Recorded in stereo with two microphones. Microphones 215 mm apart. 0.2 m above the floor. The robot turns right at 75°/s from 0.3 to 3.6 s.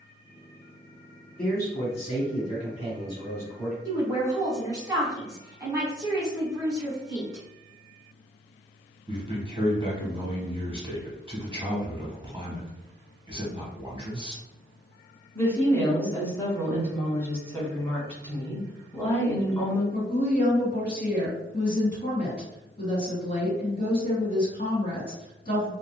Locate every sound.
1.4 s a man speaking: 10° left, 1.9 m; by 3.8 s 175° left, 1.9 m
3.9 s a woman speaking: 20° right (ahead or behind), 1.4 m
9.1 s a man speaking: 25° right (ahead or behind), 1.0 m
15.3 s a woman speaking: 10° left (ahead or behind), 1.4 m
19.9 s a woman speaking: 35° left (ahead or behind), 1.9 m